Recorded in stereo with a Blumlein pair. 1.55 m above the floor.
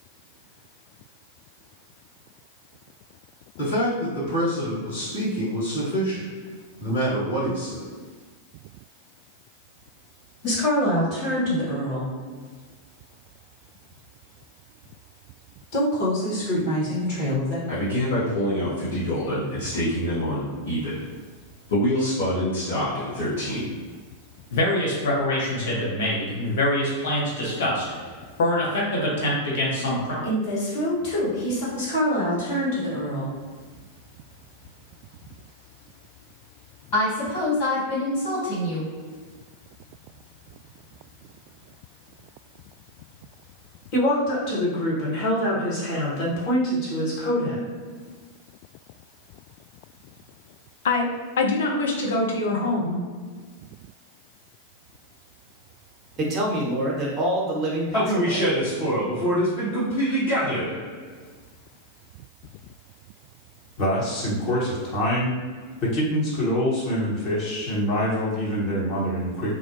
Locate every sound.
3.6 s a man speaking: 60° left, 1.7 m
10.4 s a woman speaking: 50° left, 1.8 m
15.7 s a woman speaking: 45° left, 1.3 m
17.7 s a man speaking: 60° left, 1.1 m
24.5 s a man speaking: 60° left, 1.1 m
30.2 s a woman speaking: 50° left, 1.2 m
31.8 s a woman speaking: 60° left, 1.6 m
36.9 s a woman speaking: 50° left, 1.8 m
43.9 s a woman speaking: 40° left, 1.2 m
50.9 s a woman speaking: 60° left, 0.5 m
56.2 s a man speaking: 25° right, 0.9 m
57.9 s a man speaking: 55° left, 1.2 m
63.8 s a man speaking: 40° left, 1.1 m